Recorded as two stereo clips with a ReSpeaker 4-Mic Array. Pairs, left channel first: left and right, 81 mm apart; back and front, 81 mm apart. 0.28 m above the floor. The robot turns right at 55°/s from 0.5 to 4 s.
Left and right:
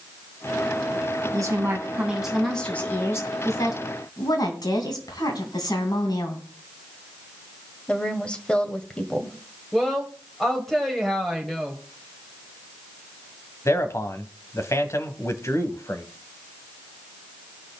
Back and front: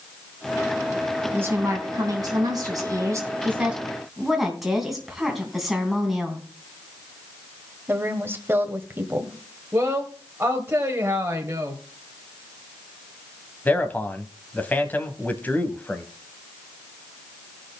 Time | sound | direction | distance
1.3 | a woman speaking | 60° right | 3 m
7.9 | a woman speaking | 25° left | 1.3 m
9.7 | a woman speaking | straight ahead | 1.6 m
13.7 | a man speaking | 120° left | 1.3 m